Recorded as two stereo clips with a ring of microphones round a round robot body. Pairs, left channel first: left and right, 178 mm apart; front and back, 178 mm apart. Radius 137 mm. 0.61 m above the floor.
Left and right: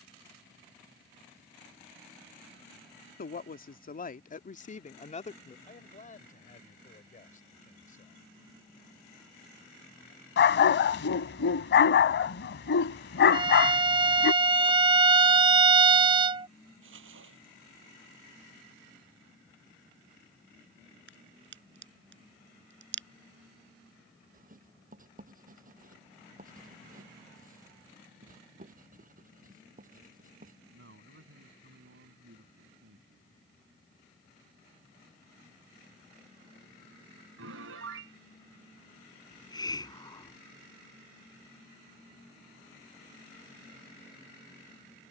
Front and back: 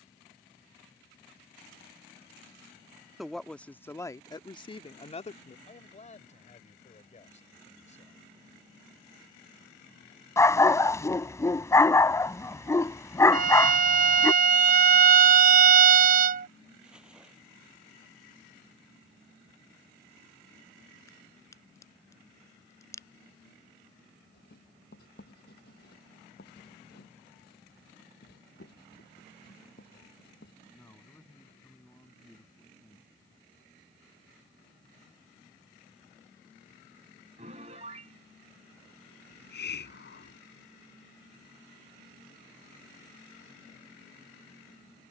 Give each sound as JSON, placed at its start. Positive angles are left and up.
{"t": 3.2, "sound": "a woman speaking", "azimuth_deg": 90}
{"t": 5.7, "sound": "a man speaking", "azimuth_deg": 50}
{"t": 10.4, "sound": "a dog barking", "azimuth_deg": 75}
{"t": 13.3, "sound": "a violin", "azimuth_deg": -150}
{"t": 16.8, "sound": "crumpling", "azimuth_deg": -95}
{"t": 21.1, "sound": "a crack", "azimuth_deg": -80}
{"t": 24.3, "sound": "writing", "azimuth_deg": -50}
{"t": 30.7, "sound": "a man speaking", "azimuth_deg": -80}
{"t": 37.4, "sound": "a piano", "azimuth_deg": -115}
{"t": 39.3, "sound": "a hiss", "azimuth_deg": 20}